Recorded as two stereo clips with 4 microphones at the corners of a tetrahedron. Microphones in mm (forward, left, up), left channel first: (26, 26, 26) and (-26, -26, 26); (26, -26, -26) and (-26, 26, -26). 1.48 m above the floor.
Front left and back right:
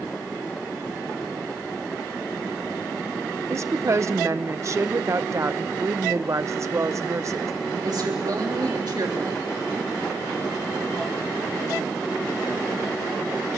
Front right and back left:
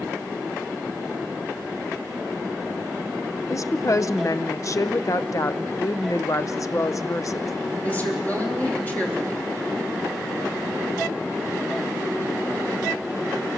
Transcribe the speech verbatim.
This proposed amendment should without doubt include midwives as well as nurses. Answer willingly and cheerfully.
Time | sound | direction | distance
3.5 | a woman speaking | 85° right | 0.7 m
7.8 | a woman speaking | 110° right | 3 m